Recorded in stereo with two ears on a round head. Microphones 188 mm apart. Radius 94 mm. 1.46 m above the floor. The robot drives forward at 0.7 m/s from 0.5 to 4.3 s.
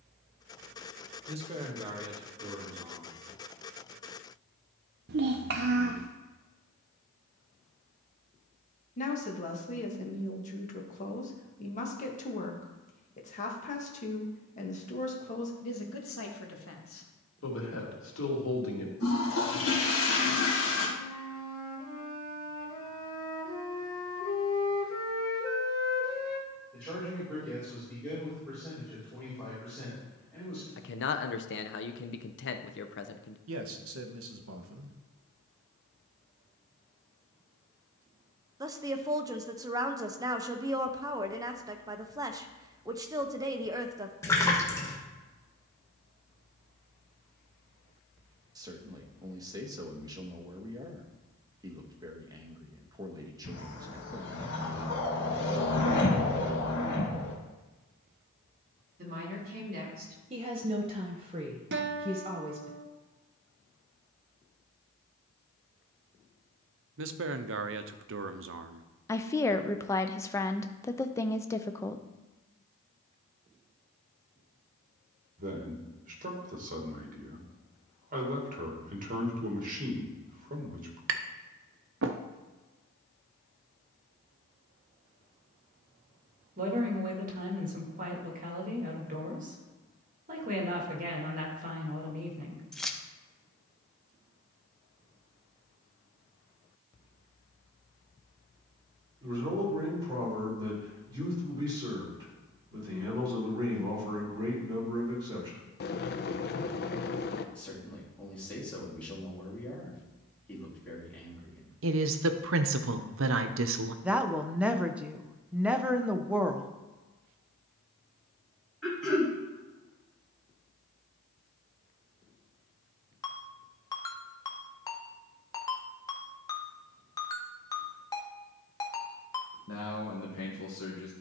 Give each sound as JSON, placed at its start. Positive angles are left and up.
{"t": 1.3, "sound": "a man speaking", "side_deg": -30, "distance_m": 1.2}
{"t": 5.1, "sound": "a child speaking", "side_deg": -50, "distance_m": 0.5}
{"t": 9.0, "sound": "a woman speaking", "side_deg": 35, "distance_m": 1.7}
{"t": 15.6, "sound": "a man speaking", "side_deg": 75, "distance_m": 1.7}
{"t": 17.4, "sound": "a man speaking", "side_deg": 65, "distance_m": 2.0}
{"t": 19.0, "sound": "a toilet flushing", "side_deg": 80, "distance_m": 2.0}
{"t": 21.0, "sound": "a flute", "side_deg": 20, "distance_m": 2.0}
{"t": 26.7, "sound": "a man speaking", "side_deg": 5, "distance_m": 4.0}
{"t": 30.8, "sound": "a man speaking", "side_deg": 60, "distance_m": 0.7}
{"t": 33.5, "sound": "a man speaking", "side_deg": -75, "distance_m": 1.1}
{"t": 38.6, "sound": "a woman speaking", "side_deg": -15, "distance_m": 0.8}
{"t": 44.2, "sound": "a splash", "side_deg": 15, "distance_m": 1.3}
{"t": 48.5, "sound": "a man speaking", "side_deg": -20, "distance_m": 1.3}
{"t": 53.4, "sound": "a whoosh", "side_deg": 75, "distance_m": 3.0}
{"t": 59.0, "sound": "a woman speaking", "side_deg": -45, "distance_m": 3.0}
{"t": 60.3, "sound": "a woman speaking", "side_deg": -25, "distance_m": 0.9}
{"t": 61.7, "sound": "a guitar", "side_deg": -55, "distance_m": 0.8}
{"t": 67.0, "sound": "a man speaking", "side_deg": -65, "distance_m": 0.6}
{"t": 69.1, "sound": "a woman speaking", "side_deg": 15, "distance_m": 0.6}
{"t": 75.4, "sound": "a man speaking", "side_deg": -40, "distance_m": 2.0}
{"t": 81.1, "sound": "tapping", "side_deg": -65, "distance_m": 0.7}
{"t": 86.6, "sound": "a woman speaking", "side_deg": -40, "distance_m": 2.0}
{"t": 92.7, "sound": "keys jangling", "side_deg": 0, "distance_m": 0.6}
{"t": 99.2, "sound": "a man speaking", "side_deg": -20, "distance_m": 4.5}
{"t": 105.8, "sound": "boiling", "side_deg": 50, "distance_m": 0.6}
{"t": 107.5, "sound": "a man speaking", "side_deg": 5, "distance_m": 3.0}
{"t": 111.8, "sound": "a woman speaking", "side_deg": -65, "distance_m": 0.6}
{"t": 114.0, "sound": "a woman speaking", "side_deg": -5, "distance_m": 0.7}
{"t": 118.8, "sound": "throat clearing", "side_deg": 5, "distance_m": 3.0}
{"t": 123.2, "sound": "a ringtone", "side_deg": 15, "distance_m": 1.0}
{"t": 129.7, "sound": "a man speaking", "side_deg": 75, "distance_m": 1.4}